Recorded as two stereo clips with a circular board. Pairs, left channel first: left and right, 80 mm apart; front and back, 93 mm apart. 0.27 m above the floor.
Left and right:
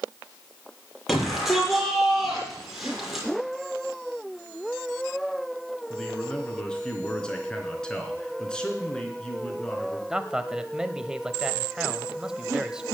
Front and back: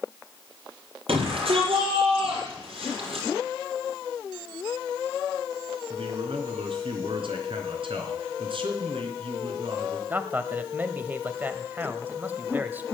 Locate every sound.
1.1 s a shout: 175° right, 7.5 m
5.9 s a man speaking: 170° left, 3 m
10.1 s a man speaking: 155° right, 1.0 m